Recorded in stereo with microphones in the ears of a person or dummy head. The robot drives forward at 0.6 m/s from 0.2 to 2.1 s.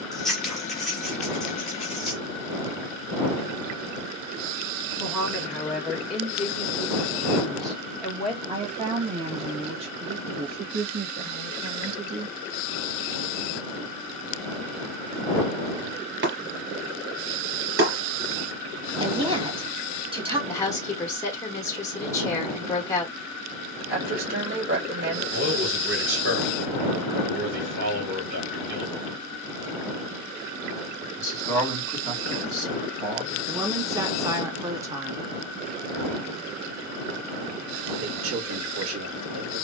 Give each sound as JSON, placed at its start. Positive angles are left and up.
{"t": 0.1, "sound": "scissors", "side_deg": 5, "distance_m": 0.9}
{"t": 5.0, "sound": "a woman speaking", "side_deg": 0, "distance_m": 1.7}
{"t": 8.5, "sound": "a woman speaking", "side_deg": -25, "distance_m": 0.7}
{"t": 10.3, "sound": "a woman speaking", "side_deg": -60, "distance_m": 1.4}
{"t": 16.2, "sound": "breaking glass", "side_deg": -65, "distance_m": 2.5}
{"t": 19.0, "sound": "a woman speaking", "side_deg": -25, "distance_m": 1.4}
{"t": 20.5, "sound": "a woman speaking", "side_deg": 20, "distance_m": 1.3}
{"t": 23.9, "sound": "a woman speaking", "side_deg": -65, "distance_m": 2.5}
{"t": 25.3, "sound": "a man speaking", "side_deg": -65, "distance_m": 3.0}
{"t": 31.0, "sound": "a man speaking", "side_deg": -35, "distance_m": 2.0}
{"t": 33.5, "sound": "a woman speaking", "side_deg": -20, "distance_m": 0.5}
{"t": 38.0, "sound": "a man speaking", "side_deg": -70, "distance_m": 2.0}